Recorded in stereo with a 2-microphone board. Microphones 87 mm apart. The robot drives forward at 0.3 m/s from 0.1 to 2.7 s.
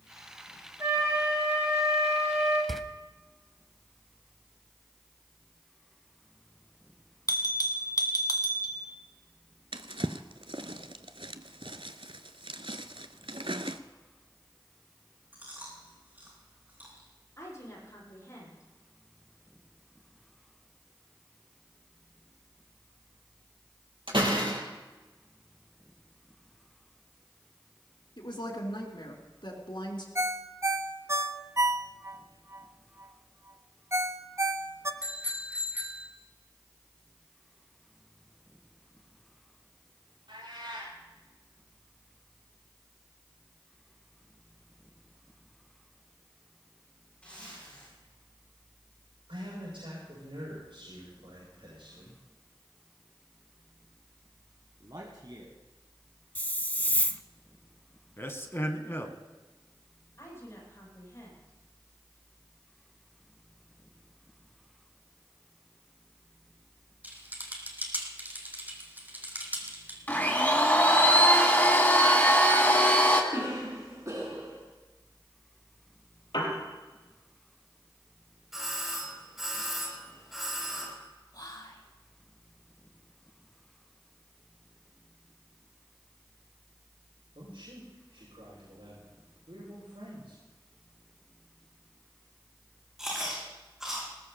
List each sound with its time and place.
0.8 s a flute: 30° right (ahead or behind), 9.5 m
2.7 s a door slam: centre (ahead or behind), 0.8 m
7.3 s a bell: 45° left (ahead or behind), 1.8 m
9.7 s a drawer: 85° right, 0.7 m
15.3 s chewing: 20° right (ahead or behind), 7 m
17.4 s a woman speaking: 35° left (ahead or behind), 7.5 m
24.1 s a door slam: 75° right (ahead or behind), 3.5 m
28.2 s a woman speaking: 65° left (ahead or behind), 3 m
30.1 s a ringtone: 35° right (ahead or behind), 0.8 m
35.0 s a bicycle bell: 15° right (ahead or behind), 2.5 m
40.3 s a cat meowing: 65° right (ahead or behind), 9 m
47.2 s a zipper: 15° left (ahead or behind), 9.5 m
49.3 s a man speaking: 80° right, 7.5 m
54.8 s a man speaking: 55° right (ahead or behind), 1.7 m
56.4 s a hiss: 20° left (ahead or behind), 0.6 m
58.2 s a man speaking: 30° left (ahead or behind), 1.7 m
60.2 s a woman speaking: 35° left (ahead or behind), 8 m
67.0 s typing on a keyboard: 20° right (ahead or behind), 1.9 m
70.1 s a blender: 20° left (ahead or behind), 2.5 m
73.3 s a cough: 40° right (ahead or behind), 3 m
76.3 s a piano: 60° left (ahead or behind), 5 m
78.5 s a doorbell: 5° right (ahead or behind), 6 m
81.3 s whispering: 50° left (ahead or behind), 2.5 m
87.3 s a man speaking: 80° right, 8 m
93.0 s chewing: 5° right (ahead or behind), 7.5 m